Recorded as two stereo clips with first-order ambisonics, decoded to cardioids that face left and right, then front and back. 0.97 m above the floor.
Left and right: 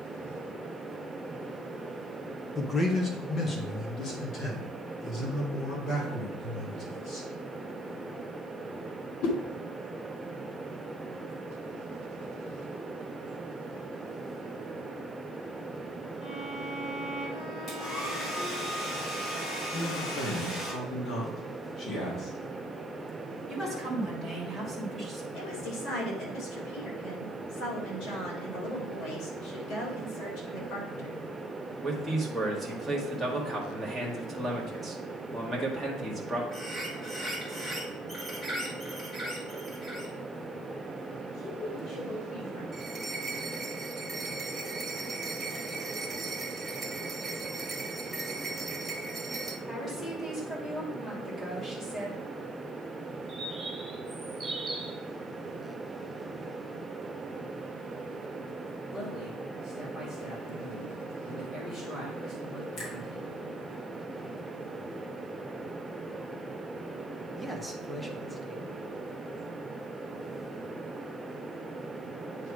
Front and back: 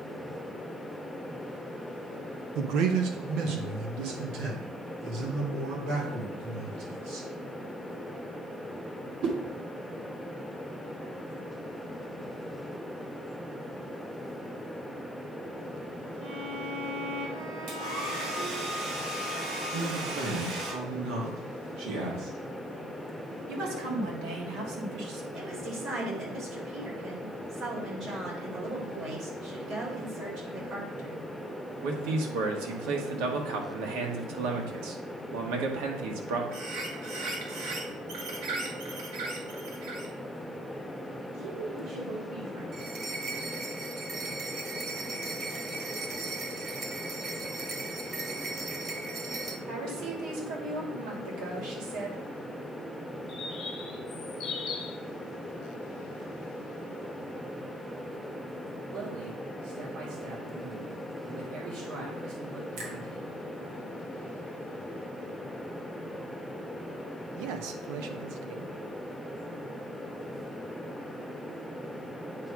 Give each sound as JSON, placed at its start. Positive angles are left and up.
{"t": 2.5, "sound": "a man speaking", "azimuth_deg": 165, "distance_m": 0.6}
{"t": 9.2, "sound": "a whoosh", "azimuth_deg": 125, "distance_m": 1.5}
{"t": 16.2, "sound": "a violin", "azimuth_deg": 155, "distance_m": 2.5}
{"t": 17.7, "sound": "a hair dryer", "azimuth_deg": 145, "distance_m": 3.0}
{"t": 19.7, "sound": "a man speaking", "azimuth_deg": 150, "distance_m": 2.5}
{"t": 23.5, "sound": "a woman speaking", "azimuth_deg": 175, "distance_m": 2.5}
{"t": 25.3, "sound": "a woman speaking", "azimuth_deg": 130, "distance_m": 3.0}
{"t": 31.8, "sound": "a man speaking", "azimuth_deg": -175, "distance_m": 1.6}
{"t": 36.5, "sound": "a bird", "azimuth_deg": 180, "distance_m": 2.0}
{"t": 41.3, "sound": "a woman speaking", "azimuth_deg": 155, "distance_m": 3.0}
{"t": 42.7, "sound": "a bell", "azimuth_deg": -160, "distance_m": 0.8}
{"t": 49.7, "sound": "a woman speaking", "azimuth_deg": 175, "distance_m": 2.5}
{"t": 53.3, "sound": "a bird", "azimuth_deg": -20, "distance_m": 0.9}
{"t": 58.9, "sound": "a man speaking", "azimuth_deg": 140, "distance_m": 2.0}
{"t": 62.8, "sound": "a finger snap", "azimuth_deg": 150, "distance_m": 1.8}
{"t": 67.3, "sound": "a man speaking", "azimuth_deg": 180, "distance_m": 0.8}